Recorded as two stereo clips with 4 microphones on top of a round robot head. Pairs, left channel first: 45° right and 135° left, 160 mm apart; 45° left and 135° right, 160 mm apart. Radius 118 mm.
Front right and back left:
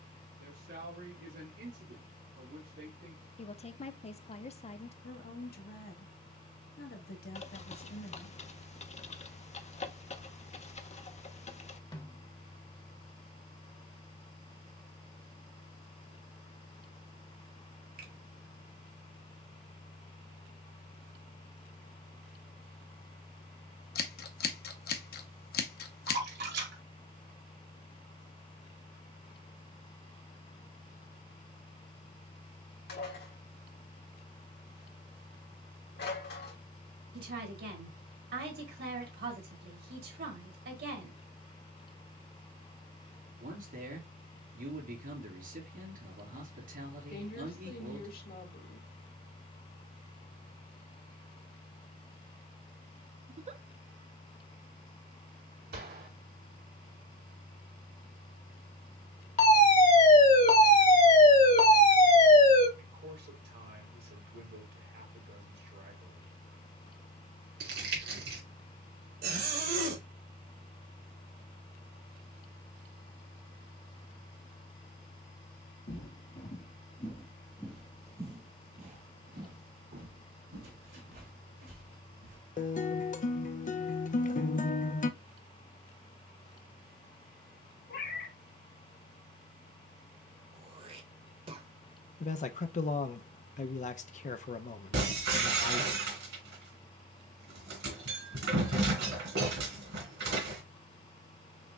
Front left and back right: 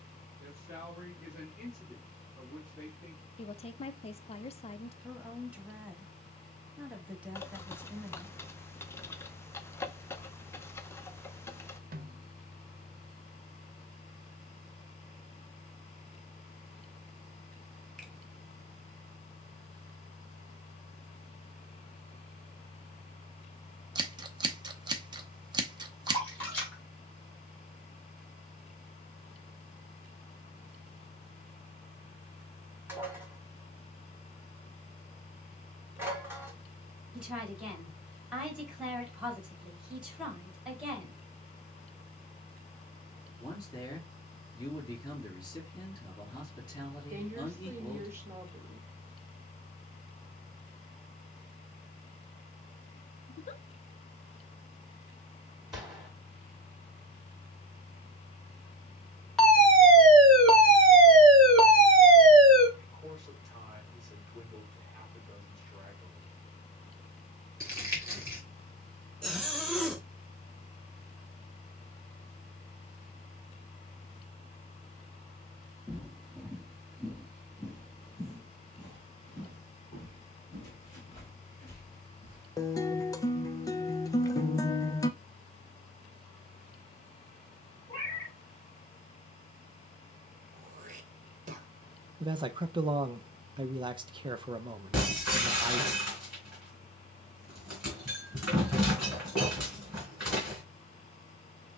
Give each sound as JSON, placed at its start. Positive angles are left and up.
{"t": 0.4, "sound": "a man speaking", "azimuth_deg": 155, "distance_m": 1.9}
{"t": 3.4, "sound": "a woman speaking", "azimuth_deg": 0, "distance_m": 0.7}
{"t": 5.0, "sound": "a woman speaking", "azimuth_deg": -55, "distance_m": 1.3}
{"t": 7.3, "sound": "a bird", "azimuth_deg": -25, "distance_m": 0.7}
{"t": 11.9, "sound": "a snare drum", "azimuth_deg": -110, "distance_m": 0.8}
{"t": 18.0, "sound": "a finger snap", "azimuth_deg": 130, "distance_m": 1.7}
{"t": 23.9, "sound": "scissors", "azimuth_deg": -75, "distance_m": 0.7}
{"t": 26.1, "sound": "a splash", "azimuth_deg": 125, "distance_m": 3.0}
{"t": 32.9, "sound": "dishes clattering", "azimuth_deg": -60, "distance_m": 1.6}
{"t": 37.1, "sound": "a woman speaking", "azimuth_deg": 140, "distance_m": 2.5}
{"t": 43.4, "sound": "a man speaking", "azimuth_deg": 110, "distance_m": 3.0}
{"t": 47.1, "sound": "a woman speaking", "azimuth_deg": -60, "distance_m": 1.6}
{"t": 53.3, "sound": "a giggle", "azimuth_deg": 90, "distance_m": 0.5}
{"t": 55.7, "sound": "a gunshot", "azimuth_deg": 135, "distance_m": 3.0}
{"t": 59.4, "sound": "a fire alarm", "azimuth_deg": -40, "distance_m": 2.0}
{"t": 62.8, "sound": "a man speaking", "azimuth_deg": 135, "distance_m": 3.0}
{"t": 67.6, "sound": "crumpling", "azimuth_deg": 150, "distance_m": 2.5}
{"t": 69.2, "sound": "a zipper", "azimuth_deg": 130, "distance_m": 3.0}
{"t": 75.9, "sound": "footsteps", "azimuth_deg": -50, "distance_m": 1.4}
{"t": 82.6, "sound": "a guitar", "azimuth_deg": -20, "distance_m": 0.7}
{"t": 87.9, "sound": "a cat meowing", "azimuth_deg": -20, "distance_m": 1.6}
{"t": 90.5, "sound": "throat clearing", "azimuth_deg": -175, "distance_m": 0.9}
{"t": 92.2, "sound": "a man speaking", "azimuth_deg": -80, "distance_m": 0.5}
{"t": 94.9, "sound": "breaking glass", "azimuth_deg": 140, "distance_m": 2.5}